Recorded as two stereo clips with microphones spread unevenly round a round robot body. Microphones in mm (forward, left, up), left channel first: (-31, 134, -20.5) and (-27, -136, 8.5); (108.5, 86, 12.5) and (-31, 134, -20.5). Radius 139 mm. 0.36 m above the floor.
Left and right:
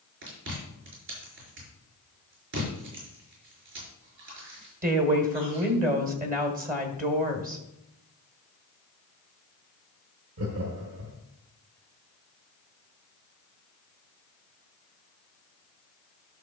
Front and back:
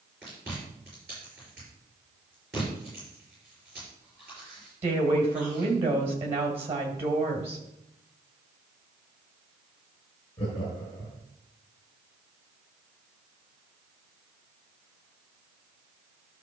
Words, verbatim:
Stay away from windows and outside doors.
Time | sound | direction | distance
0.2 | chewing | 110° right | 5 m
4.8 | a woman speaking | 140° right | 1.7 m
10.4 | laughter | 85° right | 1.5 m